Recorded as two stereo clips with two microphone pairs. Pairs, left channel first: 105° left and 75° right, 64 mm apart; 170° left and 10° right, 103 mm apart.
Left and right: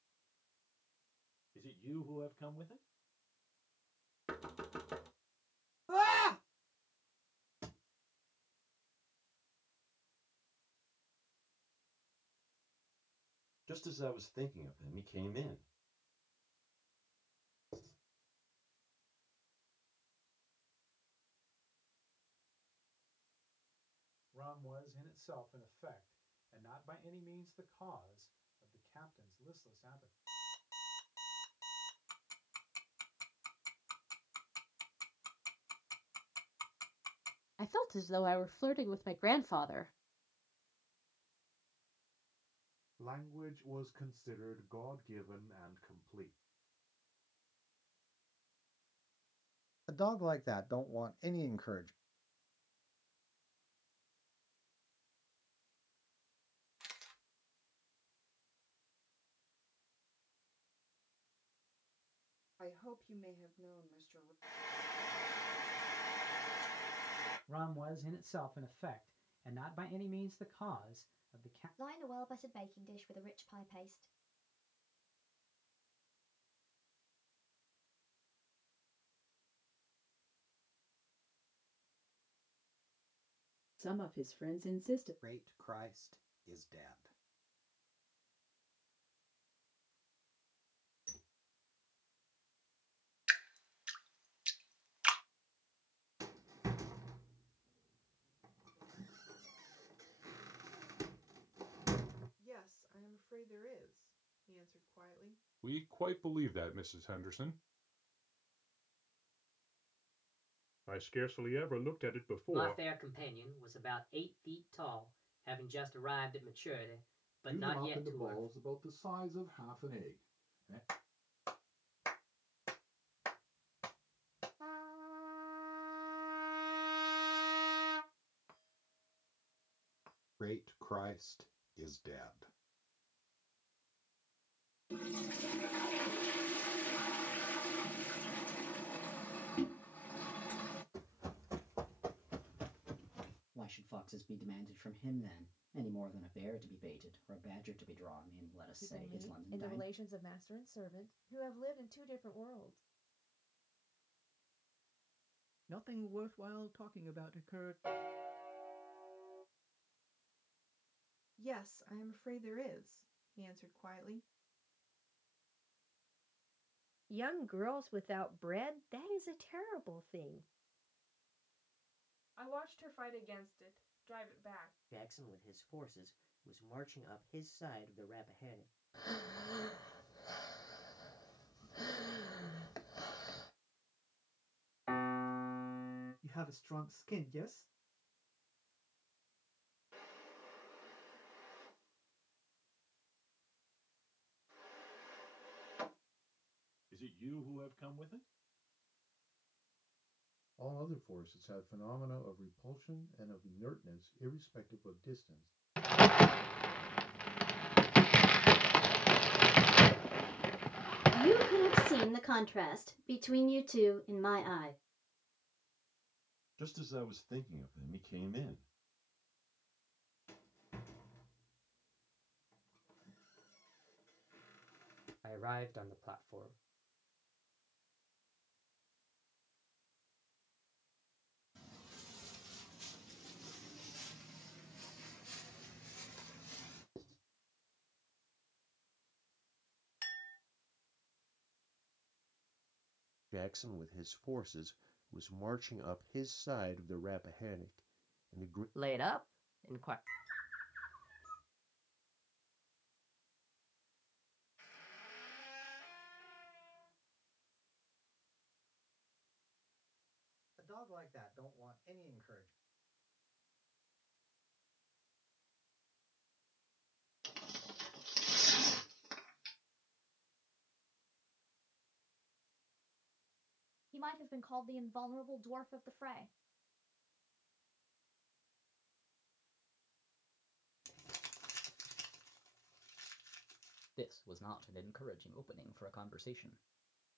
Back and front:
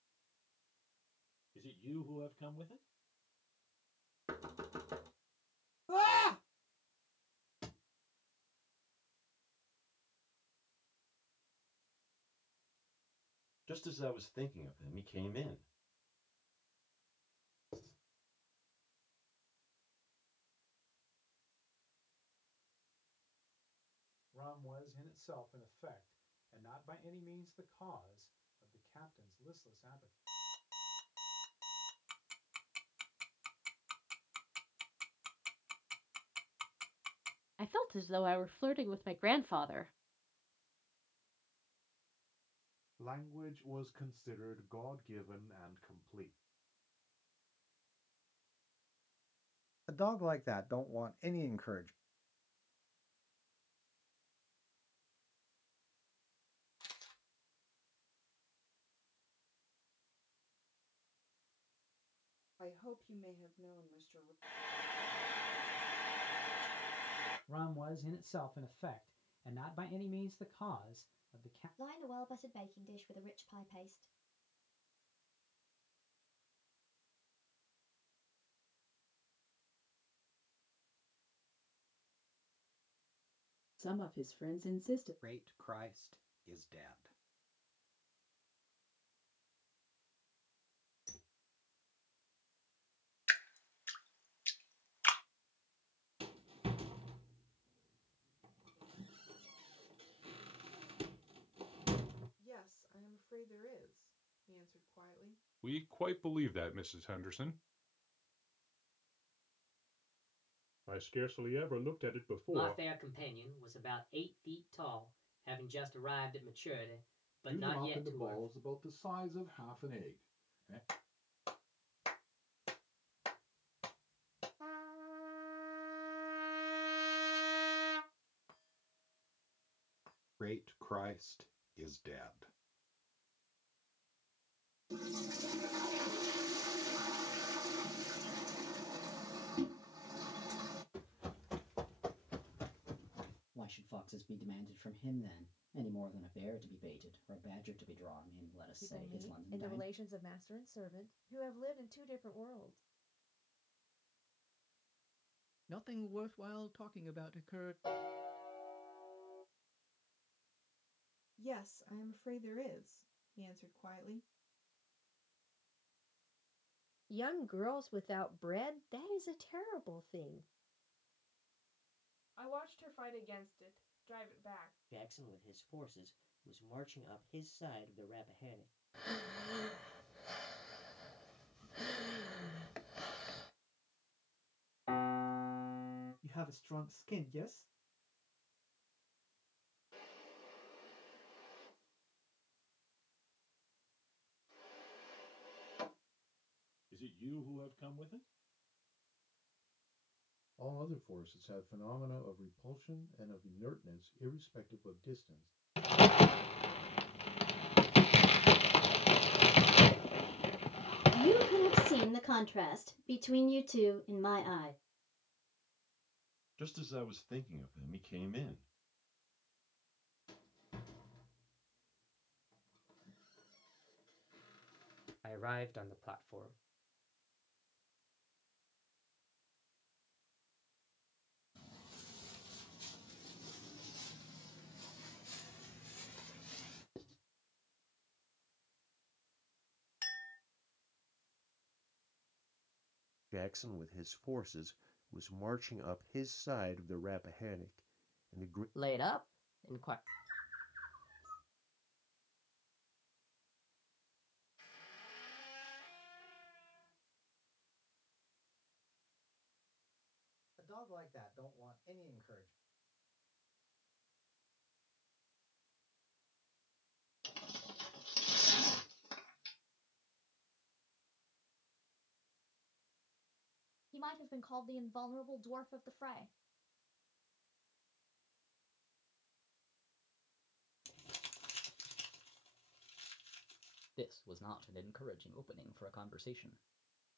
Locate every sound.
1.6 s a man speaking: 160° left, 1.4 m
4.3 s knocking: 10° left, 0.9 m
5.9 s a scream: 160° right, 1.1 m
7.6 s a thud: 110° right, 1.3 m
13.7 s a man speaking: 120° right, 2 m
17.7 s writing: 105° right, 2 m
24.3 s a man speaking: 130° right, 2.5 m
30.3 s an alarm clock: 115° left, 0.9 m
32.1 s ticking: 75° left, 0.6 m
37.6 s a woman speaking: 70° left, 0.5 m
43.0 s a man speaking: 95° right, 1.2 m
49.9 s a man speaking: 110° left, 0.5 m
56.8 s a camera shutter: 155° right, 1.0 m
62.6 s a woman speaking: straight behind, 2 m
64.4 s frying: 110° left, 1.2 m
67.5 s a man speaking: 150° right, 1.3 m
71.8 s a woman speaking: straight behind, 1.7 m
83.8 s a woman speaking: 145° right, 2 m
85.2 s a man speaking: 85° right, 0.8 m
91.1 s a squeak: 140° right, 1.5 m
93.3 s dripping: 135° right, 0.7 m
96.2 s a rattle: 40° right, 0.6 m
102.4 s a woman speaking: 145° right, 3 m
105.6 s a man speaking: 95° right, 0.9 m
110.9 s a man speaking: 30° left, 0.7 m
112.5 s a man speaking: 175° left, 1.9 m
117.5 s a man speaking: 105° right, 1.7 m
120.9 s a clap: 155° left, 2 m
124.6 s a trumpet: 70° right, 0.7 m
128.5 s a chime: 145° right, 2 m
130.4 s a man speaking: 105° left, 0.6 m
134.9 s a toilet flushing: 45° left, 0.5 m
140.9 s running footsteps: 85° right, 2.5 m; by 143.4 s 160° right, 2 m
143.6 s a man speaking: 160° right, 2.0 m
148.8 s a woman speaking: 120° left, 0.9 m
155.7 s a man speaking: 105° right, 0.6 m
157.8 s a piano: 145° right, 0.6 m
161.4 s a woman speaking: straight behind, 1.6 m
167.1 s a woman speaking: 145° right, 0.8 m
172.4 s a woman speaking: 150° right, 2.5 m
174.9 s a man speaking: 150° left, 1.2 m
178.9 s breathing: 85° left, 0.8 m
184.9 s a piano: 175° right, 2.5 m
186.2 s a man speaking: 155° left, 1.3 m
189.9 s a drawer: 140° right, 2 m
196.9 s a man speaking: 160° right, 2.5 m
200.6 s a man speaking: 140° left, 1.3 m
205.8 s a crack: 175° left, 0.6 m
211.1 s a woman speaking: 175° left, 1.9 m
216.6 s a man speaking: 90° right, 1.8 m
220.3 s a rattle: 145° left, 1.0 m
225.2 s a man speaking: 100° right, 1.2 m
231.6 s footsteps: 155° right, 3 m; by 236.8 s 100° left, 1.7 m
236.9 s writing: 105° right, 1.2 m
240.0 s a clink: 125° left, 0.9 m
243.3 s a man speaking: 70° right, 0.5 m
248.8 s a woman speaking: 145° right, 0.7 m
250.1 s a bird: 30° left, 0.7 m
254.6 s a squeak: 155° left, 1.8 m
260.6 s a man speaking: 145° right, 2.5 m
267.2 s tearing paper: 160° right, 2.0 m
273.9 s a woman speaking: 135° right, 1.4 m
280.9 s crumpling: 150° left, 1.1 m
284.0 s a man speaking: 125° left, 1.0 m